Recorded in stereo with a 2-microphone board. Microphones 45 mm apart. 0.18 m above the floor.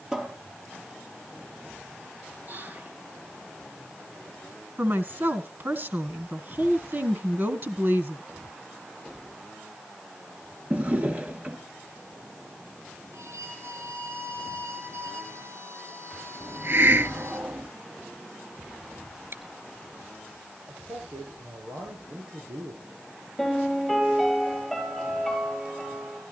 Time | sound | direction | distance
0.1 | a cupboard door | 15° right (ahead or behind) | 4 m
2.5 | whispering | 45° right (ahead or behind) | 3.5 m
4.8 | a woman speaking | 50° right (ahead or behind) | 1.6 m
10.7 | a drawer | 30° right (ahead or behind) | 1.9 m
13.1 | a violin | 80° right | 2.5 m
16.4 | a hiss | 50° right (ahead or behind) | 0.6 m
19.3 | chewing | 65° right (ahead or behind) | 1.6 m
20.7 | a man speaking | 80° right | 7 m
23.4 | a piano | centre (ahead or behind) | 4.5 m